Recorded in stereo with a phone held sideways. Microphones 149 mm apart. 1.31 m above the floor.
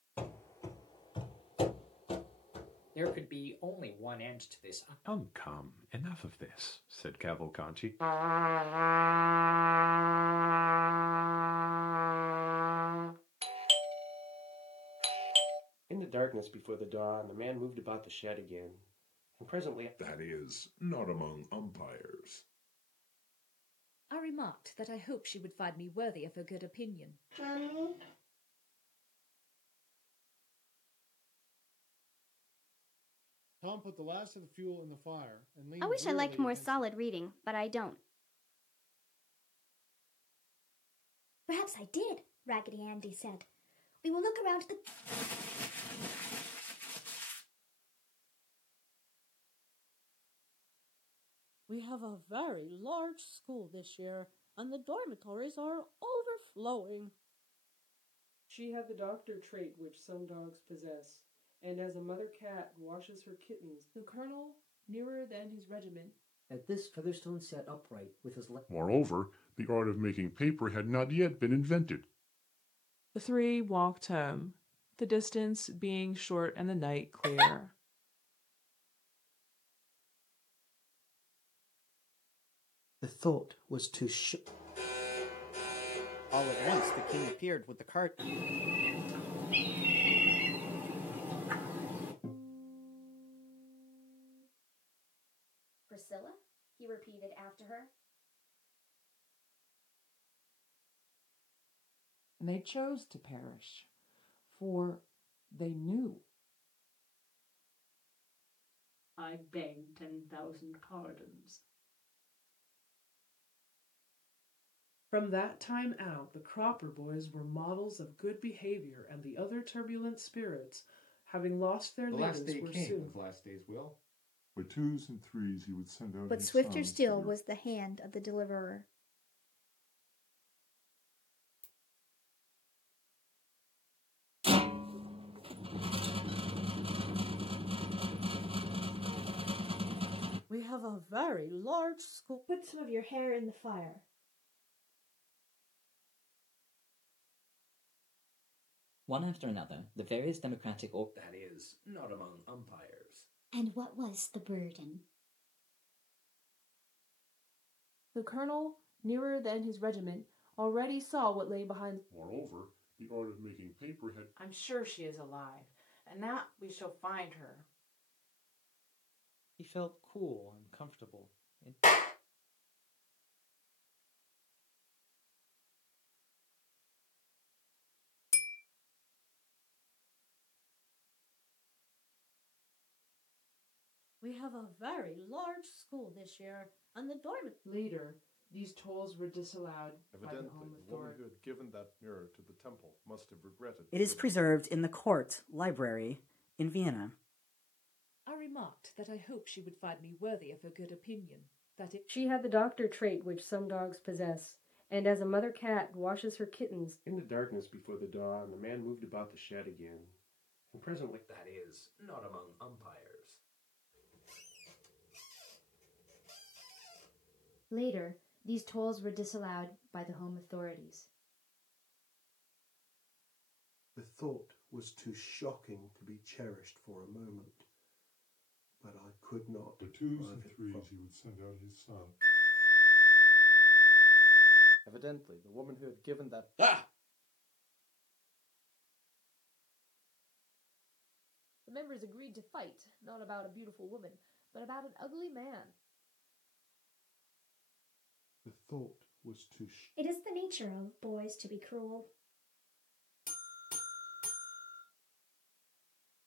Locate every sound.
0.2 s running footsteps: 10° left (ahead or behind), 1.5 m; by 3.2 s 45° left (ahead or behind), 2.5 m
3.0 s a man speaking: 80° left, 2 m
5.0 s a man speaking: 5° left (ahead or behind), 0.8 m
8.0 s a trumpet: 10° right (ahead or behind), 1.3 m
13.4 s a doorbell: 40° right (ahead or behind), 0.9 m
15.9 s a man speaking: 45° right (ahead or behind), 1.6 m
20.0 s a man speaking: 85° left, 1.2 m
24.1 s a woman speaking: 75° left (ahead or behind), 0.9 m
27.3 s a child speaking: 55° right (ahead or behind), 2 m
33.6 s a man speaking: 70° right (ahead or behind), 0.9 m
35.8 s a woman speaking: 5° right (ahead or behind), 0.7 m
41.5 s a woman speaking: 65° left (ahead or behind), 1.2 m
44.9 s crumpling: 15° left (ahead or behind), 1.4 m
51.7 s a woman speaking: 35° right (ahead or behind), 0.5 m
58.5 s a woman speaking: 50° right (ahead or behind), 2.5 m
64.0 s a woman speaking: 75° right (ahead or behind), 1.9 m
66.5 s a man speaking: 15° right (ahead or behind), 1.4 m
68.7 s a man speaking: 5° left (ahead or behind), 0.9 m
73.2 s a woman speaking: 5° left (ahead or behind), 0.6 m
77.2 s a giggle: 15° right (ahead or behind), 1.3 m
83.0 s a man speaking: 30° left (ahead or behind), 1.2 m
84.5 s an alarm: 55° left (ahead or behind), 4.5 m
86.3 s a man speaking: 65° left (ahead or behind), 0.6 m
88.2 s a bird: 15° right (ahead or behind), 2.5 m
92.2 s a guitar: 25° left (ahead or behind), 5 m
95.9 s a woman speaking: 25° left (ahead or behind), 3.5 m
102.4 s a woman speaking: 35° left (ahead or behind), 0.8 m
109.2 s a woman speaking: 5° left (ahead or behind), 5 m
115.1 s a woman speaking: 75° left (ahead or behind), 1.7 m
122.1 s a man speaking: 80° left, 2.5 m
124.6 s a man speaking: 25° left (ahead or behind), 2.0 m
126.3 s a woman speaking: 85° left, 0.8 m
131.6 s a ringtone: 40° left (ahead or behind), 2.5 m
134.4 s a rattle: 40° right (ahead or behind), 0.6 m
140.5 s a woman speaking: 25° right (ahead or behind), 0.9 m
142.5 s a woman speaking: 60° right (ahead or behind), 2 m
149.1 s a man speaking: 45° right (ahead or behind), 1.2 m
151.2 s a man speaking: 80° right, 2.5 m
153.5 s a woman speaking: 40° right (ahead or behind), 1.3 m
158.2 s a woman speaking: 25° right (ahead or behind), 1.5 m
162.1 s a man speaking: 40° right (ahead or behind), 2 m
164.4 s a woman speaking: 10° left (ahead or behind), 4 m
169.6 s a man speaking: 45° left (ahead or behind), 1.1 m
171.8 s a clap: 55° left (ahead or behind), 4 m
178.3 s a bell: 20° left (ahead or behind), 1.2 m
184.2 s a woman speaking: 5° right (ahead or behind), 2 m
187.7 s a woman speaking: 40° left (ahead or behind), 3 m
190.1 s a man speaking: centre (ahead or behind), 1.7 m
193.9 s a man speaking: 15° left (ahead or behind), 0.9 m
198.3 s a woman speaking: 60° left (ahead or behind), 1.1 m
202.1 s a woman speaking: 10° left (ahead or behind), 1.5 m
207.1 s a man speaking: 80° left, 1.2 m
211.3 s a man speaking: centre (ahead or behind), 4.5 m
213.9 s a squeak: 55° left (ahead or behind), 4 m
217.7 s a woman speaking: 25° left (ahead or behind), 1.2 m
224.0 s a man speaking: 20° left (ahead or behind), 3.5 m
229.8 s a man speaking: 60° left (ahead or behind), 4.5 m
232.2 s a flute: 80° right, 1.0 m
234.9 s a man speaking: 25° right (ahead or behind), 1.2 m
236.6 s a shout: 55° right (ahead or behind), 0.8 m
241.7 s a woman speaking: 30° right (ahead or behind), 0.9 m
248.4 s a man speaking: 45° left (ahead or behind), 1.1 m
250.0 s a woman speaking: 65° right (ahead or behind), 1.5 m
253.3 s a buzzer: 65° left (ahead or behind), 3 m